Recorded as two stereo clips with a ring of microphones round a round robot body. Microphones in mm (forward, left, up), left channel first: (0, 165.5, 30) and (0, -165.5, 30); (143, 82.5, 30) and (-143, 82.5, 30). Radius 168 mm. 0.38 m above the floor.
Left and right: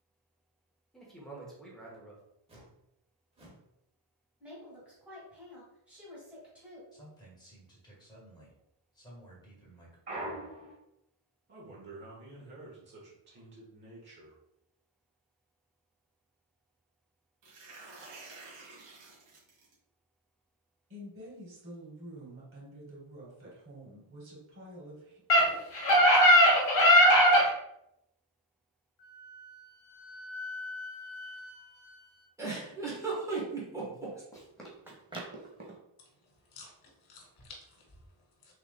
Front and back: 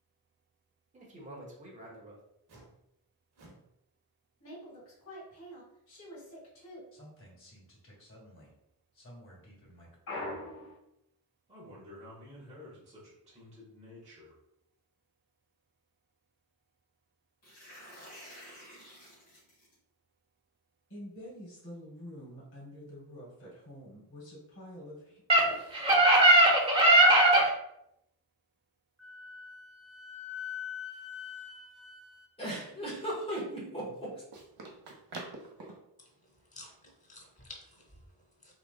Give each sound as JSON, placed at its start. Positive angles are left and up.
{"t": 0.9, "sound": "a man speaking", "azimuth_deg": 175, "distance_m": 1.1}
{"t": 2.5, "sound": "a whoosh", "azimuth_deg": -160, "distance_m": 1.0}
{"t": 4.4, "sound": "a woman speaking", "azimuth_deg": -10, "distance_m": 1.9}
{"t": 6.9, "sound": "a man speaking", "azimuth_deg": 15, "distance_m": 1.8}
{"t": 10.1, "sound": "a clunk", "azimuth_deg": -40, "distance_m": 2.0}
{"t": 11.5, "sound": "a man speaking", "azimuth_deg": -125, "distance_m": 1.1}
{"t": 17.4, "sound": "tearing paper", "azimuth_deg": -60, "distance_m": 1.9}
{"t": 20.9, "sound": "a woman speaking", "azimuth_deg": -40, "distance_m": 2.0}
{"t": 25.3, "sound": "a scream", "azimuth_deg": 120, "distance_m": 1.1}
{"t": 29.0, "sound": "a flute", "azimuth_deg": 90, "distance_m": 0.7}
{"t": 32.4, "sound": "a giggle", "azimuth_deg": -25, "distance_m": 1.4}
{"t": 34.3, "sound": "running footsteps", "azimuth_deg": 170, "distance_m": 1.2}
{"t": 36.0, "sound": "chewing", "azimuth_deg": 65, "distance_m": 1.1}